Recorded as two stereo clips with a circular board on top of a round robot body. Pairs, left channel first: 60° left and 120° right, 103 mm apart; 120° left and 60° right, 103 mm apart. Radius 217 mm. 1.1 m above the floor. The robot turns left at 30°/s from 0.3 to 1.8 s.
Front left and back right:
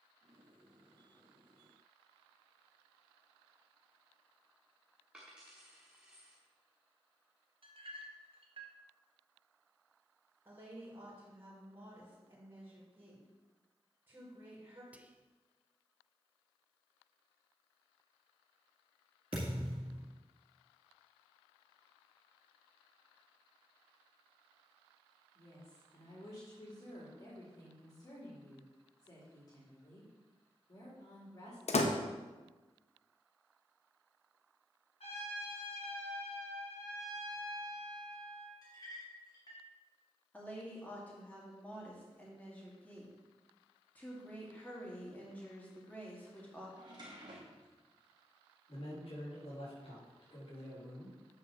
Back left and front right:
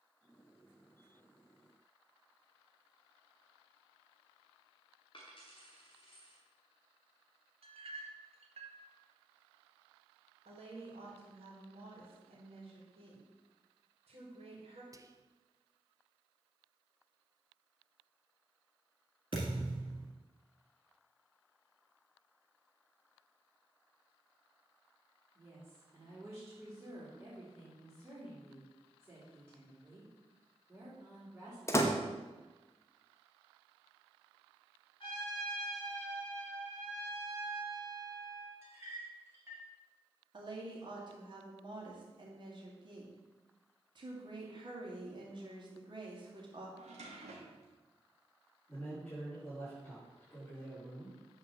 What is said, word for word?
A lady ought to have a modest and measured gait. Too great hurting. Yes, and I wish to reserve everything concerning you, said he tenderly, whereupon Rasputin. A lady ought to have a modest and measured gait. Too great hurry injures the grace which ought to be. The men turned to the left top to go to their room,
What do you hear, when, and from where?
5.1 s a dropped coin: 165° left, 0.7 m
7.6 s a clink: 85° right, 0.9 m
10.4 s a woman speaking: 55° right, 2.5 m
14.9 s whispering: 55° right, 0.7 m
19.3 s a thud: 90° right, 1.1 m
25.4 s a woman speaking: 15° left, 3 m
31.7 s a door slam: 55° left, 0.8 m
35.0 s a trumpet: 75° left, 3 m
38.6 s a clink: 5° left, 2 m
40.3 s a woman speaking: 15° right, 2 m
46.8 s a drawer: 75° right, 1.1 m
48.7 s a man speaking: 40° left, 4.5 m